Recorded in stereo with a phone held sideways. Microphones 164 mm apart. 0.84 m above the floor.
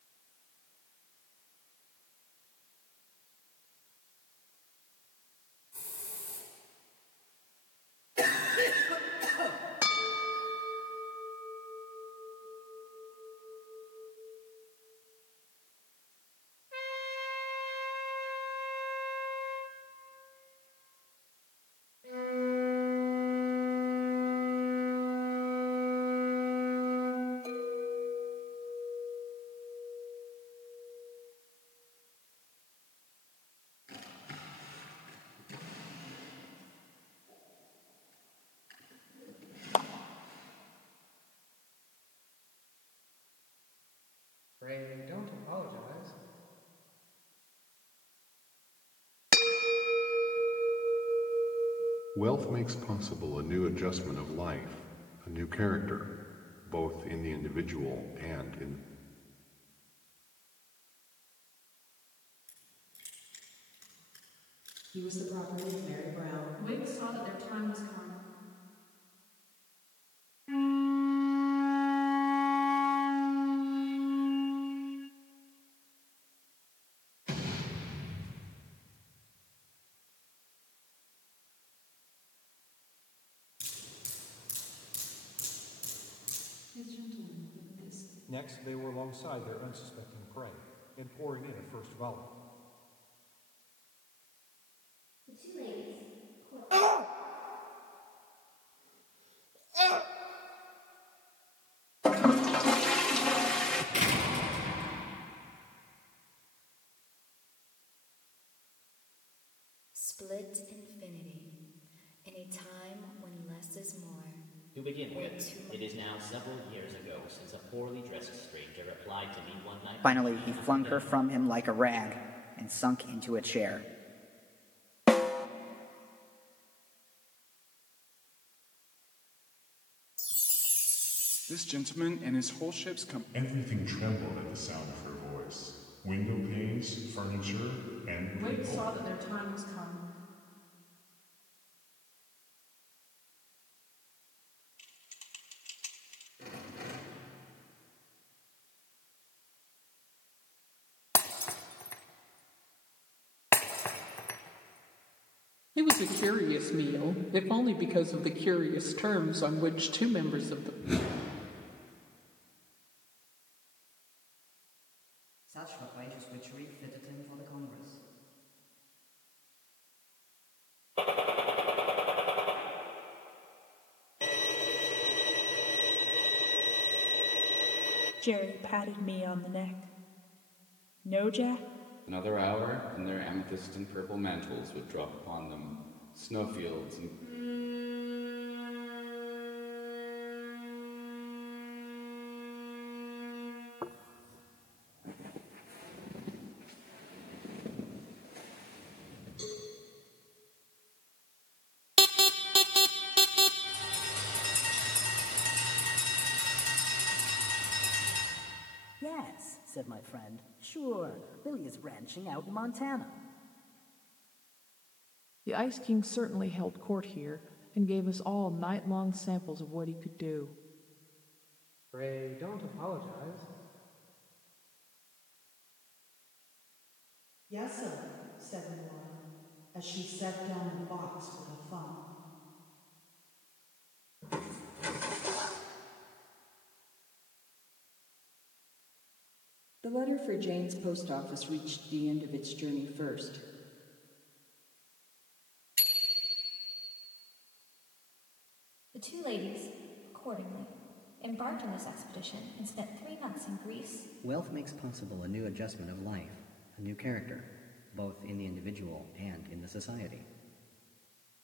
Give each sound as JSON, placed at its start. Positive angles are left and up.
{"t": 5.7, "sound": "a hiss", "side_deg": -15, "distance_m": 6.5}
{"t": 8.2, "sound": "a cough", "side_deg": -70, "distance_m": 3.5}
{"t": 9.8, "sound": "a bell", "side_deg": -10, "distance_m": 3.5}
{"t": 16.7, "sound": "a trumpet", "side_deg": -85, "distance_m": 1.4}
{"t": 22.0, "sound": "a flute", "side_deg": -75, "distance_m": 5.0}
{"t": 27.4, "sound": "a clink", "side_deg": -20, "distance_m": 2.5}
{"t": 33.9, "sound": "a drawer", "side_deg": -80, "distance_m": 6.0}
{"t": 39.8, "sound": "a clap", "side_deg": 45, "distance_m": 0.6}
{"t": 44.6, "sound": "a man speaking", "side_deg": -75, "distance_m": 4.0}
{"t": 49.3, "sound": "a bell", "side_deg": -70, "distance_m": 1.9}
{"t": 52.1, "sound": "a man speaking", "side_deg": -5, "distance_m": 1.9}
{"t": 62.5, "sound": "crushing", "side_deg": -20, "distance_m": 8.0}
{"t": 64.9, "sound": "a woman speaking", "side_deg": -55, "distance_m": 7.5}
{"t": 66.6, "sound": "a woman speaking", "side_deg": -65, "distance_m": 7.0}
{"t": 70.5, "sound": "a flute", "side_deg": 0, "distance_m": 0.7}
{"t": 77.3, "sound": "an explosion", "side_deg": -70, "distance_m": 3.5}
{"t": 83.6, "sound": "dripping", "side_deg": -60, "distance_m": 8.0}
{"t": 86.7, "sound": "a woman speaking", "side_deg": -70, "distance_m": 8.5}
{"t": 88.3, "sound": "a man speaking", "side_deg": 30, "distance_m": 1.9}
{"t": 95.3, "sound": "a woman speaking", "side_deg": -75, "distance_m": 10.0}
{"t": 96.7, "sound": "a shout", "side_deg": -45, "distance_m": 0.7}
{"t": 102.0, "sound": "a toilet flushing", "side_deg": 5, "distance_m": 1.6}
{"t": 103.9, "sound": "a door slam", "side_deg": -50, "distance_m": 6.0}
{"t": 110.0, "sound": "a woman speaking", "side_deg": -5, "distance_m": 3.0}
{"t": 114.8, "sound": "a man speaking", "side_deg": -45, "distance_m": 3.5}
{"t": 120.0, "sound": "a man speaking", "side_deg": -10, "distance_m": 0.9}
{"t": 125.1, "sound": "a snare drum", "side_deg": 0, "distance_m": 0.6}
{"t": 130.2, "sound": "a chime", "side_deg": -35, "distance_m": 3.0}
{"t": 131.5, "sound": "a man speaking", "side_deg": -5, "distance_m": 1.2}
{"t": 133.3, "sound": "a man speaking", "side_deg": -55, "distance_m": 5.0}
{"t": 138.3, "sound": "a woman speaking", "side_deg": -25, "distance_m": 5.5}
{"t": 144.8, "sound": "typing on a keyboard", "side_deg": 45, "distance_m": 1.5}
{"t": 146.4, "sound": "a rattle", "side_deg": -75, "distance_m": 4.0}
{"t": 151.2, "sound": "breaking glass", "side_deg": 15, "distance_m": 1.1}
{"t": 155.8, "sound": "a woman speaking", "side_deg": -30, "distance_m": 1.6}
{"t": 160.8, "sound": "a whoosh", "side_deg": -5, "distance_m": 5.5}
{"t": 165.5, "sound": "a man speaking", "side_deg": -65, "distance_m": 5.5}
{"t": 171.0, "sound": "a gunshot", "side_deg": -40, "distance_m": 3.5}
{"t": 174.2, "sound": "a violin", "side_deg": 50, "distance_m": 0.7}
{"t": 178.2, "sound": "a woman speaking", "side_deg": 45, "distance_m": 0.9}
{"t": 182.1, "sound": "a man speaking", "side_deg": -65, "distance_m": 3.0}
{"t": 187.2, "sound": "a violin", "side_deg": -25, "distance_m": 6.5}
{"t": 193.8, "sound": "footsteps", "side_deg": -20, "distance_m": 0.9}
{"t": 199.4, "sound": "a cowbell", "side_deg": -40, "distance_m": 7.0}
{"t": 202.0, "sound": "an alarm", "side_deg": -35, "distance_m": 1.3}
{"t": 203.7, "sound": "a bird", "side_deg": -55, "distance_m": 6.0}
{"t": 209.0, "sound": "a man speaking", "side_deg": 15, "distance_m": 1.1}
{"t": 215.5, "sound": "a woman speaking", "side_deg": 5, "distance_m": 0.5}
{"t": 221.9, "sound": "a man speaking", "side_deg": -15, "distance_m": 2.0}
{"t": 227.5, "sound": "a woman speaking", "side_deg": -45, "distance_m": 4.5}
{"t": 234.2, "sound": "crushing", "side_deg": -10, "distance_m": 2.0}
{"t": 239.8, "sound": "a woman speaking", "side_deg": -45, "distance_m": 2.5}
{"t": 245.8, "sound": "a bicycle bell", "side_deg": -75, "distance_m": 4.5}
{"t": 248.9, "sound": "a woman speaking", "side_deg": -35, "distance_m": 3.0}
{"t": 254.2, "sound": "a man speaking", "side_deg": -65, "distance_m": 1.2}